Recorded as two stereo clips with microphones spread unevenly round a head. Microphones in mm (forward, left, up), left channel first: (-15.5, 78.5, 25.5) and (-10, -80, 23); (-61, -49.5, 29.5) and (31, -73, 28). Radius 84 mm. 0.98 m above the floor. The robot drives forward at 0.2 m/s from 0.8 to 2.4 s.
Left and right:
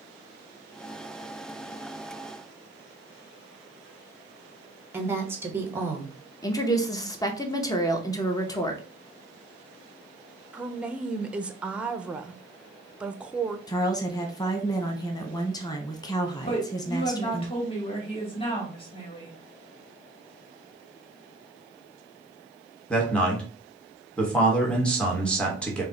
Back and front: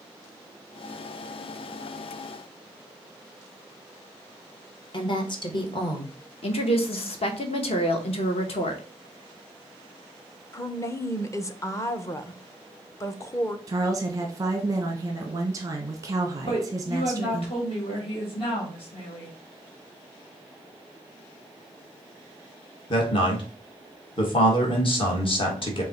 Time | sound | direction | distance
4.9 | a woman speaking | 165° right | 1.3 m
6.4 | a woman speaking | 160° left | 0.9 m
10.5 | a woman speaking | 165° right | 0.6 m
13.7 | a woman speaking | 30° left | 0.8 m
16.5 | a woman speaking | 145° left | 1.7 m
22.9 | a man speaking | 175° left | 1.4 m